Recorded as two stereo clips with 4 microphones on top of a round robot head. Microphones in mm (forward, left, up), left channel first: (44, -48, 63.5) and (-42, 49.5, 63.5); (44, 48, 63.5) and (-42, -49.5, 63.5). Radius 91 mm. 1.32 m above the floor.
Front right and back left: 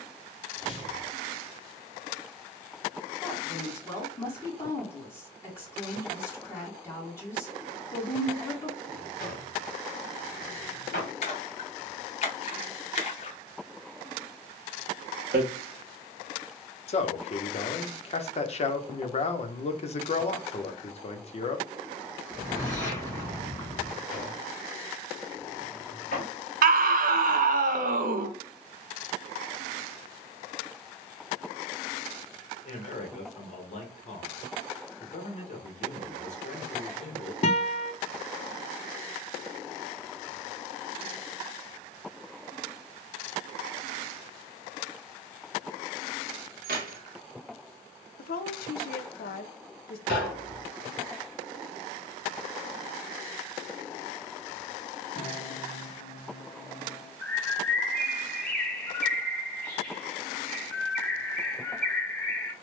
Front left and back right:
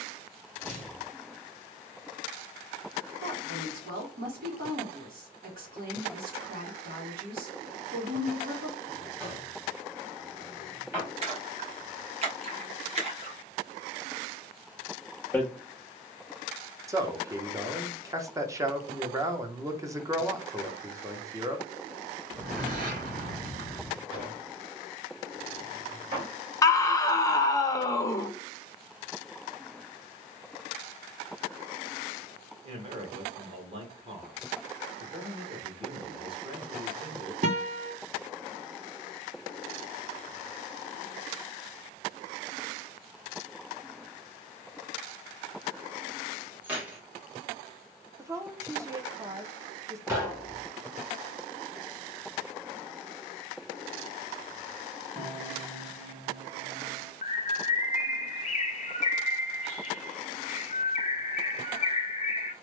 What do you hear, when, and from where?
0.6 s a whoosh: 100° right, 1.6 m
3.2 s a woman speaking: 120° right, 1.1 m
8.9 s a drawer: 60° right, 1.3 m
11.2 s a splash: 90° right, 1.0 m
15.3 s hammering: 130° left, 0.7 m
16.9 s a man speaking: 70° right, 0.7 m
22.3 s a whoosh: 115° right, 2.0 m
24.1 s a drawer: 80° right, 1.8 m
26.6 s a scream: 115° left, 0.6 m
32.6 s a man speaking: 85° right, 1.2 m
37.4 s a guitar: 95° right, 0.9 m
46.6 s keys jangling: 150° left, 0.8 m
48.2 s a woman speaking: 60° right, 0.5 m
50.1 s knocking: 60° right, 1.4 m
55.1 s a piano: 80° right, 1.9 m
57.2 s a bird: 25° left, 0.5 m